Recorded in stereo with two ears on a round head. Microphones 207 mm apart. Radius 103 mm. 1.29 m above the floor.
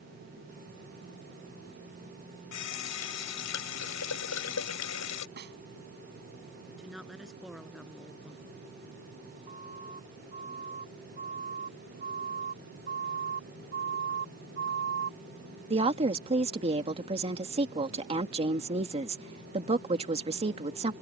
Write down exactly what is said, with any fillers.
Do not let us quarrel about Molpa. The author is pleased to be able to present a sequel to Aunt Jane's Nieces, the book which was received with some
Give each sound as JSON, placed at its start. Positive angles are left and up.
{"t": 2.5, "sound": "a running tap", "side_deg": 80}
{"t": 5.4, "sound": "a snare drum", "side_deg": -50}
{"t": 6.7, "sound": "a woman speaking", "side_deg": 0}
{"t": 9.5, "sound": "a siren", "side_deg": -30}
{"t": 15.7, "sound": "a woman speaking", "side_deg": -25}